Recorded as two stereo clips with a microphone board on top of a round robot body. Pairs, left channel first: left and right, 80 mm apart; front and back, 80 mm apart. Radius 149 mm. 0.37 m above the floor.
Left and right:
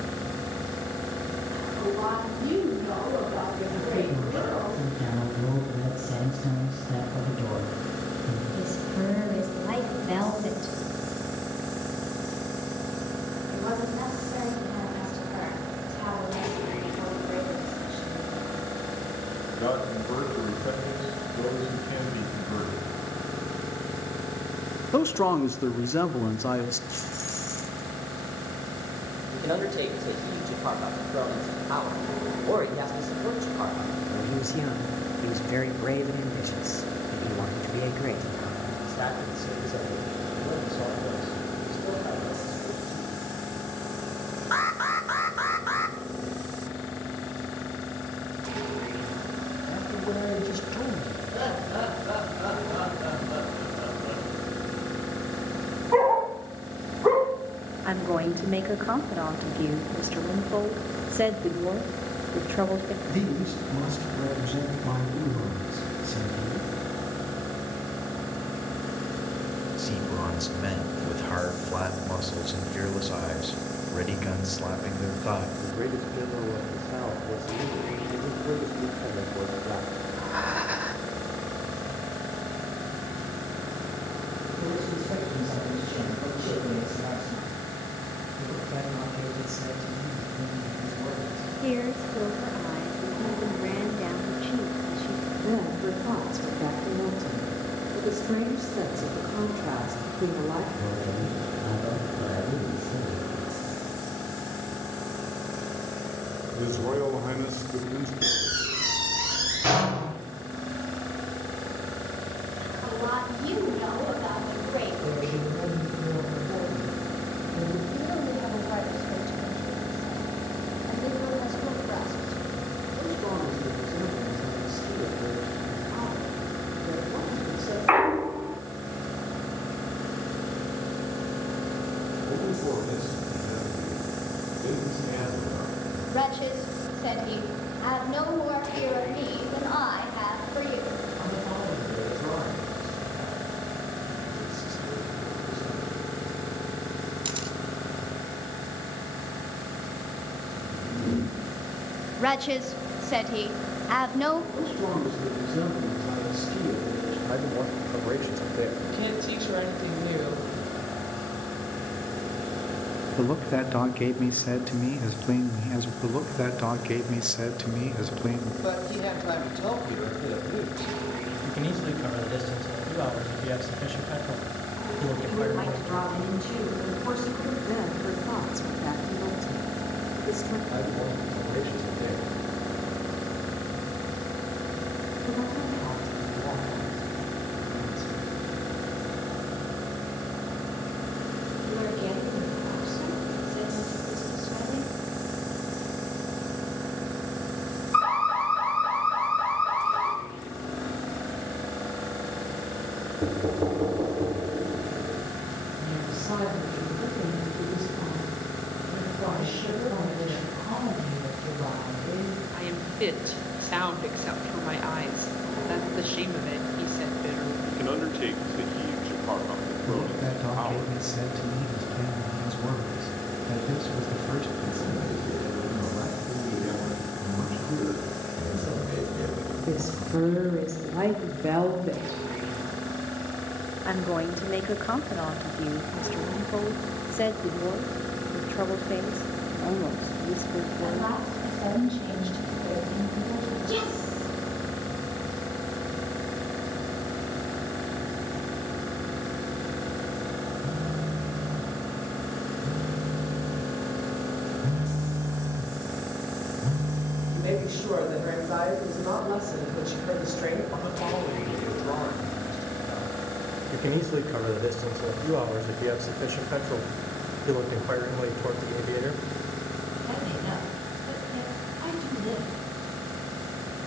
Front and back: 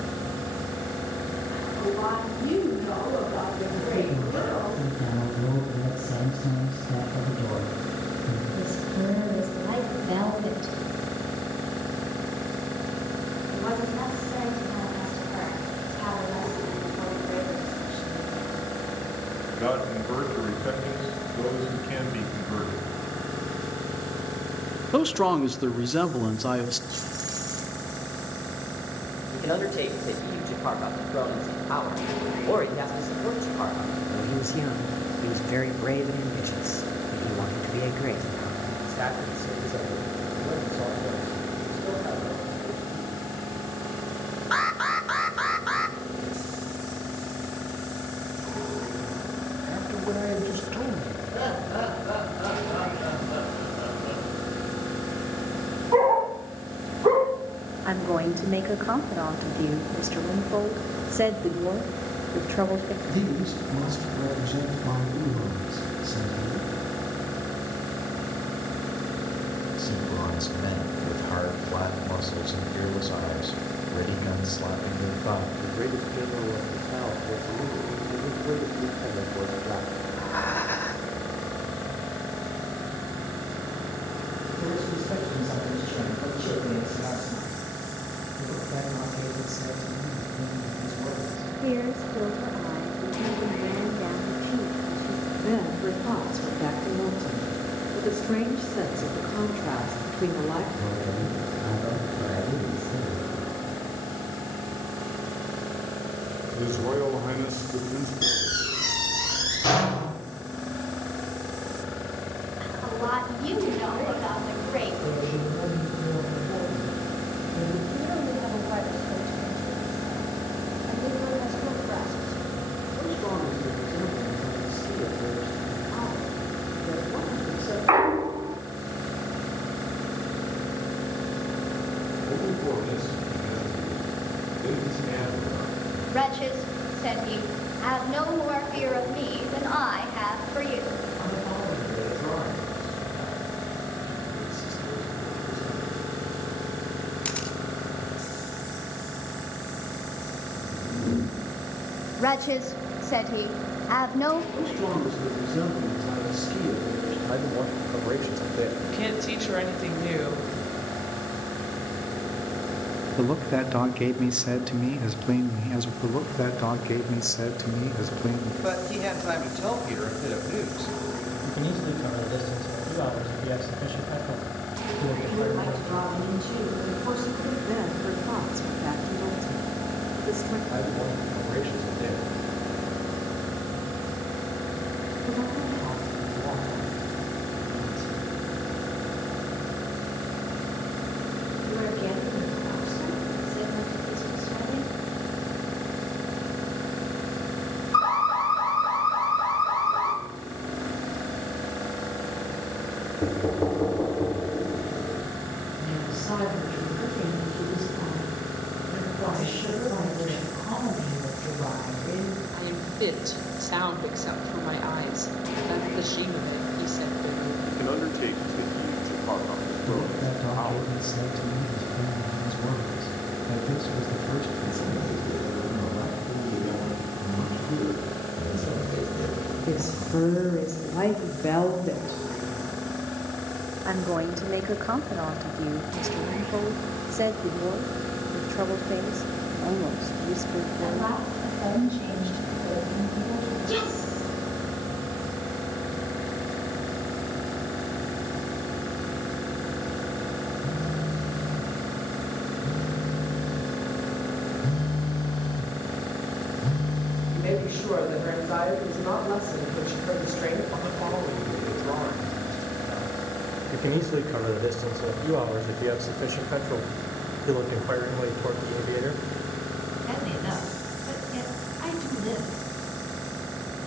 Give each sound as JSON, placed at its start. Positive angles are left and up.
{"t": 1.5, "sound": "a woman speaking", "azimuth_deg": -50, "distance_m": 6.0}
{"t": 3.7, "sound": "a man speaking", "azimuth_deg": -10, "distance_m": 3.5}
{"t": 8.6, "sound": "a woman speaking", "azimuth_deg": -170, "distance_m": 5.0}
{"t": 13.5, "sound": "a woman speaking", "azimuth_deg": -75, "distance_m": 7.0}
{"t": 19.6, "sound": "a man speaking", "azimuth_deg": 80, "distance_m": 3.5}
{"t": 24.9, "sound": "a man speaking", "azimuth_deg": 95, "distance_m": 1.0}
{"t": 26.9, "sound": "keys jangling", "azimuth_deg": 145, "distance_m": 2.5}
{"t": 29.3, "sound": "a man speaking", "azimuth_deg": -55, "distance_m": 3.0}
{"t": 34.1, "sound": "a man speaking", "azimuth_deg": 50, "distance_m": 1.5}
{"t": 38.6, "sound": "a man speaking", "azimuth_deg": 120, "distance_m": 2.5}
{"t": 44.5, "sound": "an alarm", "azimuth_deg": 75, "distance_m": 1.8}
{"t": 49.7, "sound": "a man speaking", "azimuth_deg": 120, "distance_m": 3.5}
{"t": 51.3, "sound": "laughter", "azimuth_deg": -55, "distance_m": 10.0}
{"t": 55.9, "sound": "a dog barking", "azimuth_deg": -150, "distance_m": 6.5}
{"t": 57.9, "sound": "a woman speaking", "azimuth_deg": -140, "distance_m": 1.4}
{"t": 63.0, "sound": "a man speaking", "azimuth_deg": -145, "distance_m": 5.5}
{"t": 69.8, "sound": "a man speaking", "azimuth_deg": 0, "distance_m": 2.0}
{"t": 75.6, "sound": "a man speaking", "azimuth_deg": -125, "distance_m": 1.3}
{"t": 80.0, "sound": "breathing", "azimuth_deg": -35, "distance_m": 1.5}
{"t": 84.6, "sound": "a man speaking", "azimuth_deg": -75, "distance_m": 4.0}
{"t": 88.4, "sound": "a man speaking", "azimuth_deg": -140, "distance_m": 4.5}
{"t": 91.6, "sound": "a woman speaking", "azimuth_deg": 165, "distance_m": 1.0}
{"t": 95.4, "sound": "a woman speaking", "azimuth_deg": -75, "distance_m": 1.9}
{"t": 100.8, "sound": "a man speaking", "azimuth_deg": -120, "distance_m": 6.0}
{"t": 106.5, "sound": "a man speaking", "azimuth_deg": -135, "distance_m": 2.0}
{"t": 108.2, "sound": "a door slam", "azimuth_deg": -35, "distance_m": 10.0}
{"t": 112.6, "sound": "a woman speaking", "azimuth_deg": -85, "distance_m": 5.5}
{"t": 115.0, "sound": "a woman speaking", "azimuth_deg": -45, "distance_m": 7.5}
{"t": 117.9, "sound": "a woman speaking", "azimuth_deg": 135, "distance_m": 3.5}
{"t": 122.9, "sound": "a man speaking", "azimuth_deg": -65, "distance_m": 2.5}
{"t": 127.9, "sound": "a clunk", "azimuth_deg": -150, "distance_m": 1.5}
{"t": 132.2, "sound": "a man speaking", "azimuth_deg": -90, "distance_m": 9.5}
{"t": 136.1, "sound": "a woman speaking", "azimuth_deg": 80, "distance_m": 3.5}
{"t": 141.2, "sound": "a man speaking", "azimuth_deg": -45, "distance_m": 6.0}
{"t": 147.2, "sound": "a camera shutter", "azimuth_deg": -75, "distance_m": 1.1}
{"t": 150.6, "sound": "a whoosh", "azimuth_deg": 30, "distance_m": 1.9}
{"t": 152.2, "sound": "a woman speaking", "azimuth_deg": -5, "distance_m": 0.9}
{"t": 154.5, "sound": "a man speaking", "azimuth_deg": -95, "distance_m": 8.0}
{"t": 157.3, "sound": "a man speaking", "azimuth_deg": -135, "distance_m": 1.9}
{"t": 158.8, "sound": "a woman speaking", "azimuth_deg": -90, "distance_m": 2.5}
{"t": 163.2, "sound": "a man speaking", "azimuth_deg": 125, "distance_m": 1.0}
{"t": 166.0, "sound": "a man speaking", "azimuth_deg": -15, "distance_m": 1.2}
{"t": 168.6, "sound": "a man speaking", "azimuth_deg": 95, "distance_m": 3.0}
{"t": 171.4, "sound": "a man speaking", "azimuth_deg": 0, "distance_m": 3.0}
{"t": 175.3, "sound": "a woman speaking", "azimuth_deg": 175, "distance_m": 4.5}
{"t": 177.6, "sound": "a woman speaking", "azimuth_deg": 130, "distance_m": 1.8}
{"t": 180.7, "sound": "a man speaking", "azimuth_deg": -110, "distance_m": 4.5}
{"t": 185.3, "sound": "a woman speaking", "azimuth_deg": 135, "distance_m": 3.5}
{"t": 191.7, "sound": "a woman speaking", "azimuth_deg": -60, "distance_m": 9.0}
{"t": 197.9, "sound": "an alarm", "azimuth_deg": 20, "distance_m": 3.5}
{"t": 203.2, "sound": "knocking", "azimuth_deg": -70, "distance_m": 1.1}
{"t": 205.8, "sound": "a woman speaking", "azimuth_deg": -80, "distance_m": 9.5}
{"t": 209.4, "sound": "a woman speaking", "azimuth_deg": -70, "distance_m": 5.5}
{"t": 212.5, "sound": "a woman speaking", "azimuth_deg": -160, "distance_m": 1.8}
{"t": 217.7, "sound": "a man speaking", "azimuth_deg": -25, "distance_m": 1.7}
{"t": 219.9, "sound": "a man speaking", "azimuth_deg": -10, "distance_m": 3.5}
{"t": 224.6, "sound": "a man speaking", "azimuth_deg": -25, "distance_m": 7.5}
{"t": 229.7, "sound": "a woman speaking", "azimuth_deg": -45, "distance_m": 1.5}
{"t": 233.8, "sound": "a woman speaking", "azimuth_deg": 145, "distance_m": 1.0}
{"t": 240.8, "sound": "a woman speaking", "azimuth_deg": -110, "distance_m": 6.0}
{"t": 243.7, "sound": "a woman speaking", "azimuth_deg": -80, "distance_m": 10.0}
{"t": 250.6, "sound": "a phone buzzing", "azimuth_deg": -30, "distance_m": 0.9}
{"t": 257.3, "sound": "a woman speaking", "azimuth_deg": -65, "distance_m": 6.0}
{"t": 260.7, "sound": "a man speaking", "azimuth_deg": 140, "distance_m": 3.5}
{"t": 263.7, "sound": "a man speaking", "azimuth_deg": -135, "distance_m": 1.7}
{"t": 270.1, "sound": "a woman speaking", "azimuth_deg": -90, "distance_m": 4.5}